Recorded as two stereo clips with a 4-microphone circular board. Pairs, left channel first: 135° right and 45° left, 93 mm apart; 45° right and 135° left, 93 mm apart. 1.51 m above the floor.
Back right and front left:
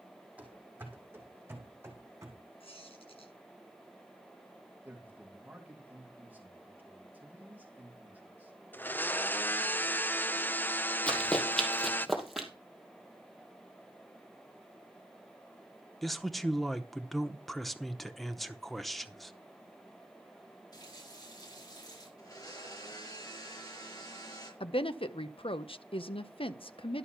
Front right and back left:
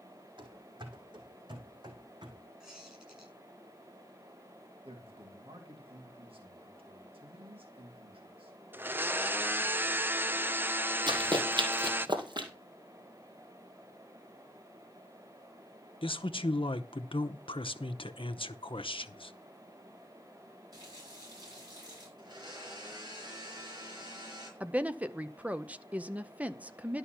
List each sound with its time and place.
0.4 s running footsteps: 115° left, 3 m; by 2.4 s 105° left, 4 m
2.6 s a squeak: 145° right, 7.5 m
4.8 s a man speaking: 115° left, 2 m
8.7 s a blender: straight behind, 0.5 m
11.1 s running footsteps: 150° left, 2.5 m; by 12.5 s 130° left, 2 m
16.0 s a man speaking: 45° right, 0.8 m
20.7 s a running tap: straight behind, 7 m
22.2 s a blender: 175° left, 6 m
24.6 s a woman speaking: 150° right, 0.6 m